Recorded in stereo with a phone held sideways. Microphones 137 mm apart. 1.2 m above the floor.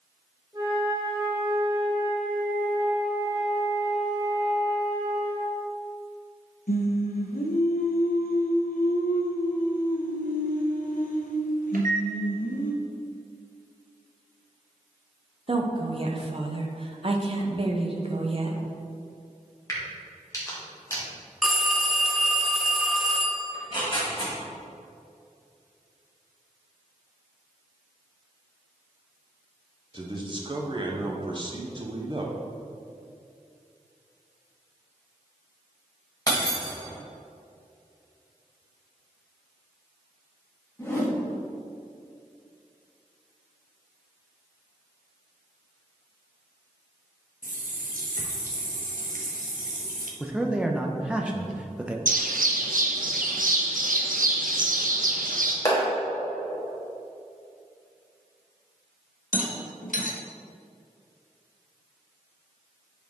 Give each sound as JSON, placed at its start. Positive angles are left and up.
{"t": 0.5, "sound": "a flute", "side_deg": -30, "distance_m": 1.8}
{"t": 6.7, "sound": "singing", "side_deg": 75, "distance_m": 0.6}
{"t": 11.7, "sound": "a microwave", "side_deg": -75, "distance_m": 0.9}
{"t": 15.5, "sound": "a woman speaking", "side_deg": -45, "distance_m": 0.7}
{"t": 19.7, "sound": "a crack", "side_deg": 20, "distance_m": 1.6}
{"t": 21.4, "sound": "a phone ringing", "side_deg": 0, "distance_m": 0.8}
{"t": 23.5, "sound": "tearing paper", "side_deg": 40, "distance_m": 1.6}
{"t": 29.9, "sound": "a man speaking", "side_deg": -35, "distance_m": 0.8}
{"t": 36.3, "sound": "breaking glass", "side_deg": 30, "distance_m": 2.0}
{"t": 40.8, "sound": "a whoosh", "side_deg": 20, "distance_m": 1.1}
{"t": 47.4, "sound": "a running tap", "side_deg": -75, "distance_m": 0.8}
{"t": 50.2, "sound": "a man speaking", "side_deg": -10, "distance_m": 0.6}
{"t": 52.1, "sound": "a bird", "side_deg": -75, "distance_m": 0.7}
{"t": 55.6, "sound": "a clap", "side_deg": 25, "distance_m": 1.5}
{"t": 59.3, "sound": "a rattle", "side_deg": 75, "distance_m": 0.6}